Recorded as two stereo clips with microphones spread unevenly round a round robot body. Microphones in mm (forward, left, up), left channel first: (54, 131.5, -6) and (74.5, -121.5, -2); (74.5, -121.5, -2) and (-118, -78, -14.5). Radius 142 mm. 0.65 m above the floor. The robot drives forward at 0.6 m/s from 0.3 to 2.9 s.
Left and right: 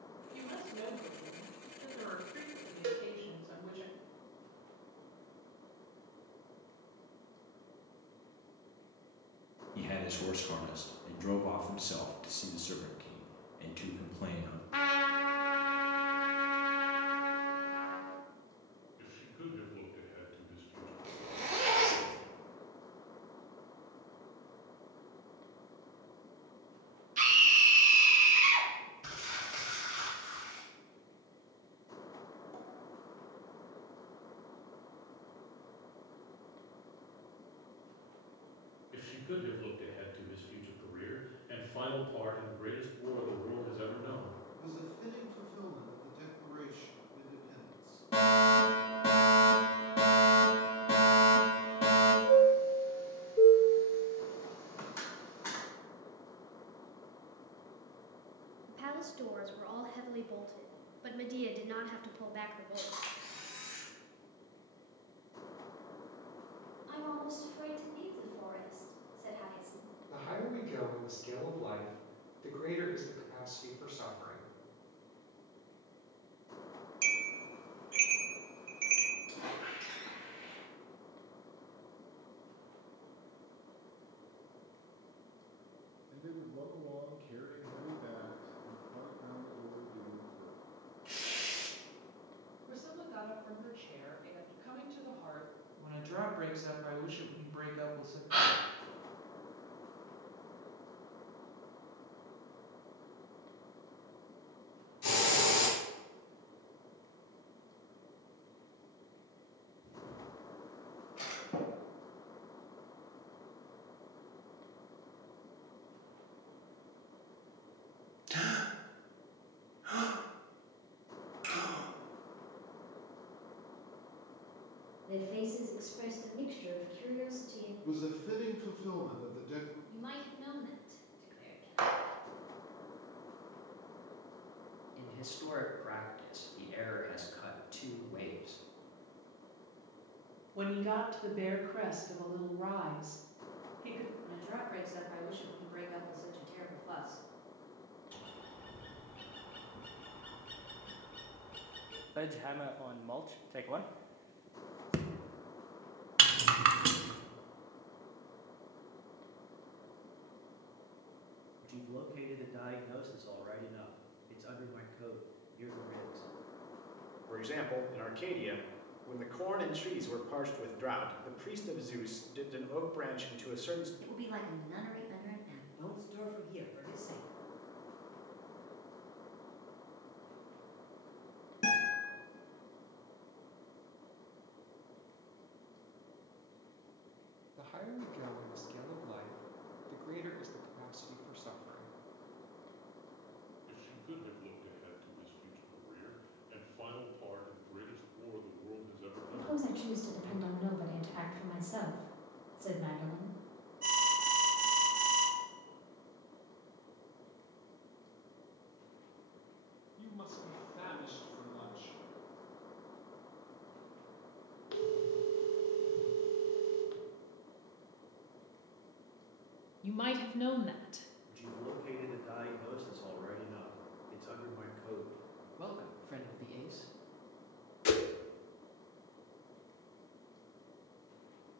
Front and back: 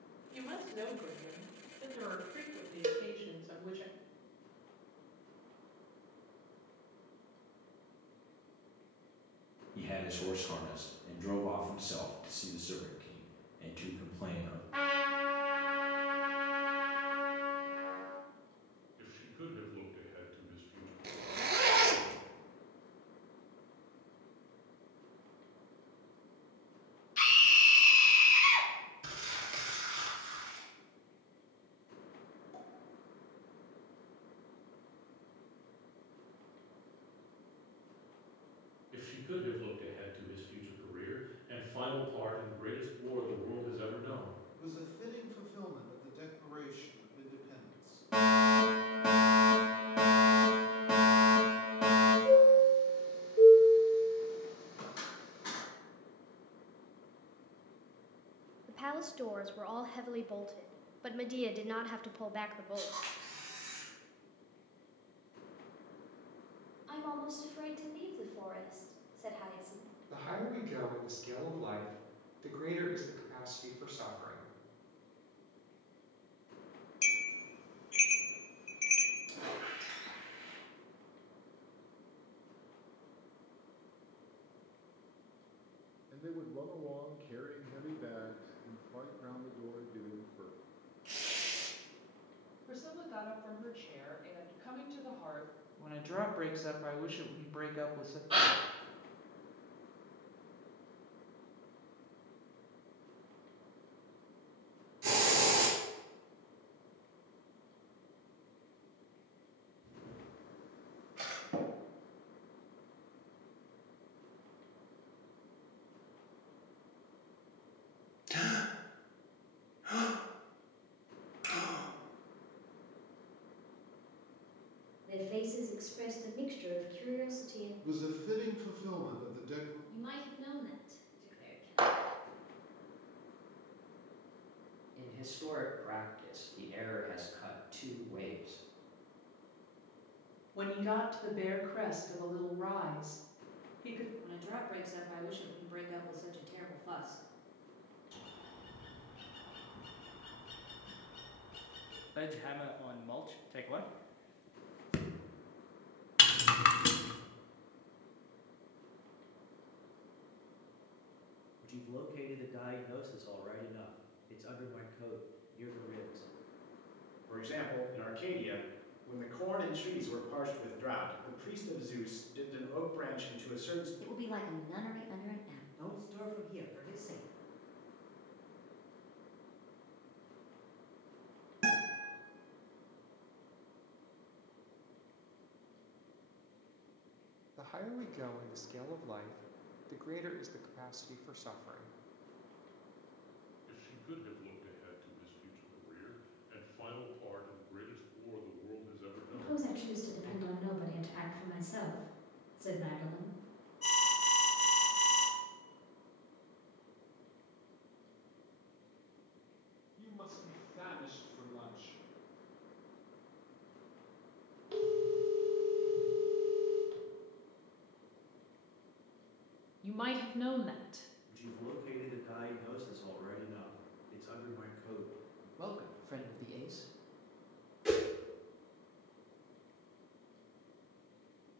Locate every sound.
0.3 s a woman speaking: 110° right, 1.7 m; by 3.8 s 145° right, 2.5 m
2.8 s a cowbell: 140° right, 0.8 m
9.8 s a man speaking: 65° left, 0.8 m
14.7 s a trumpet: 80° left, 0.7 m
19.0 s a man speaking: 150° left, 1.6 m
21.0 s a zipper: 155° right, 0.7 m
27.2 s a scream: 40° right, 1.2 m
29.0 s crumpling: 175° right, 3 m
32.5 s a pop: 5° right, 1.8 m
38.9 s a man speaking: 140° left, 1.6 m
44.6 s a man speaking: 90° right, 3 m
48.1 s a fire alarm: 90° left, 1.5 m
52.2 s a chime: 15° left, 1.7 m
58.7 s a woman speaking: 115° right, 0.6 m
62.8 s a camera shutter: 130° left, 1.6 m
66.9 s a woman speaking: 105° right, 2.5 m
70.1 s a man speaking: 170° left, 2 m
77.0 s a bell: 65° right, 0.9 m
79.3 s a squeak: straight behind, 2.5 m
86.1 s a man speaking: 125° right, 0.6 m
91.0 s tearing paper: 170° right, 1.4 m
92.7 s a woman speaking: 90° right, 2.0 m
95.8 s a woman speaking: 100° right, 0.9 m
98.3 s a gasp: 130° right, 2 m
105.0 s a hiss: 135° left, 1.9 m
109.8 s a camera shutter: 155° left, 3 m
111.5 s tapping: 175° left, 1.5 m
118.3 s a gasp: 55° right, 1.1 m
121.4 s a finger snap: 125° right, 2.5 m
125.1 s a woman speaking: 155° right, 1.9 m
127.8 s a man speaking: straight behind, 1.8 m
129.9 s a woman speaking: 15° left, 1.8 m
131.8 s a gunshot: 125° right, 0.6 m
135.0 s a man speaking: 120° left, 1.2 m
140.6 s a woman speaking: 30° right, 1.3 m
144.2 s a woman speaking: 140° right, 2 m
148.1 s a bird: 10° left, 1.1 m
152.2 s hammering: 5° right, 0.5 m
156.2 s a rattle: 45° right, 0.7 m
161.6 s a man speaking: 45° right, 0.9 m
167.3 s a man speaking: 5° left, 1.8 m
174.0 s a woman speaking: 75° right, 0.8 m
175.8 s a man speaking: 80° left, 1.2 m
181.6 s a guitar: 160° left, 1.5 m
187.6 s a man speaking: 140° right, 0.6 m
193.7 s a man speaking: 20° right, 1.4 m
199.3 s a woman speaking: 20° right, 2.5 m
203.8 s an alarm: 50° right, 0.7 m
210.0 s a man speaking: 50° left, 0.8 m
214.7 s a phone ringing: 115° left, 0.7 m
219.8 s a woman speaking: 80° left, 0.5 m
221.3 s a man speaking: straight ahead, 1.7 m
225.6 s a woman speaking: 160° right, 0.9 m
227.8 s a whoosh: 80° left, 0.5 m